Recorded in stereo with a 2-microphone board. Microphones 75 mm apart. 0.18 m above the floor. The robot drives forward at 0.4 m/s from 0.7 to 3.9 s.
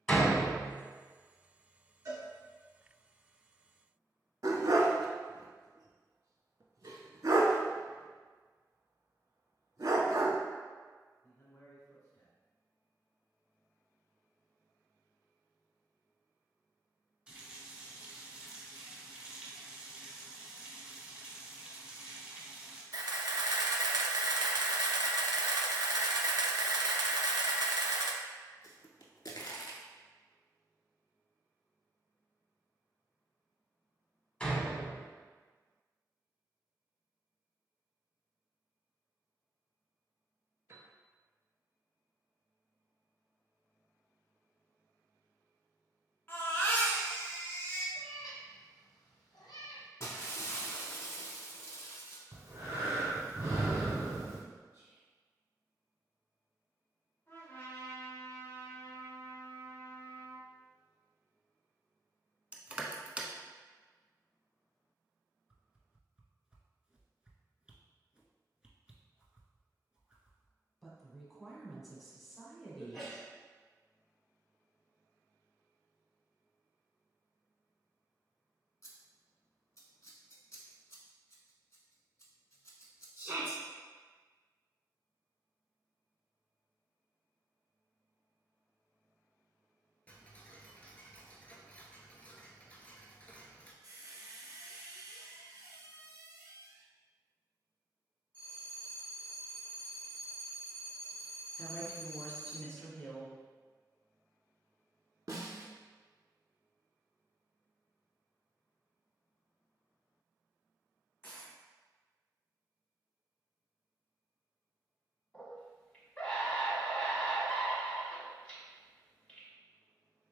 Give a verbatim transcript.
But the requirements of society... Direct yours to Mister Hill.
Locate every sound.
0.1 s a door slam: 20° left (ahead or behind), 0.7 m
2.0 s a cowbell: 45° right (ahead or behind), 1.6 m
4.4 s a dog barking: 60° right (ahead or behind), 0.6 m
11.2 s a man speaking: 25° left (ahead or behind), 1.8 m
17.3 s a running tap: 15° right (ahead or behind), 0.9 m
22.9 s a camera shutter: 70° right (ahead or behind), 0.6 m
28.6 s a pop: 65° left (ahead or behind), 0.6 m
34.4 s a door slam: 15° left (ahead or behind), 0.9 m
40.7 s a piano: 40° right (ahead or behind), 0.8 m
46.3 s a baby crying: 30° left (ahead or behind), 1.1 m
48.0 s a cat meowing: 75° left (ahead or behind), 1.3 m
50.0 s breaking glass: 45° left (ahead or behind), 0.6 m
52.3 s breathing: 35° right (ahead or behind), 2.0 m
54.7 s whispering: 40° right (ahead or behind), 1.9 m
57.3 s a trumpet: 30° left (ahead or behind), 1.6 m
62.5 s crushing: 20° right (ahead or behind), 0.6 m
65.5 s a whoosh: 15° right (ahead or behind), 0.6 m
70.8 s a woman speaking: centre (ahead or behind), 1.0 m
72.8 s a sneeze: centre (ahead or behind), 1.0 m
78.8 s scissors: 45° left (ahead or behind), 0.8 m
83.2 s a shout: 30° right (ahead or behind), 1.6 m
90.1 s ticking: 20° left (ahead or behind), 0.6 m
93.8 s a squeak: 60° right (ahead or behind), 1.0 m
98.3 s a bell: 20° left (ahead or behind), 1.8 m
101.6 s a woman speaking: 15° left (ahead or behind), 1.2 m
105.3 s a snare drum: 60° right (ahead or behind), 0.7 m
111.2 s a dropped coin: 25° left (ahead or behind), 1.0 m
115.3 s a scream: 15° left (ahead or behind), 1.2 m